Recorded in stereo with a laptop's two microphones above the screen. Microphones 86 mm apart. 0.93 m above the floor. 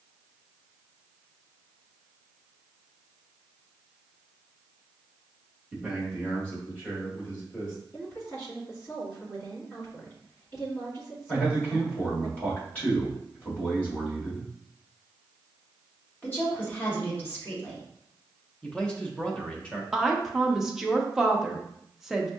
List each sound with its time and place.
5.7 s a man speaking: centre (ahead or behind), 1.4 m; by 7.8 s 30° left (ahead or behind), 3 m
7.9 s a woman speaking: 35° left (ahead or behind), 1.5 m
11.3 s a man speaking: 15° left (ahead or behind), 1.9 m
16.2 s a woman speaking: 25° left (ahead or behind), 1.5 m
18.6 s a man speaking: 15° left (ahead or behind), 0.8 m
19.9 s a woman speaking: 5° right (ahead or behind), 0.5 m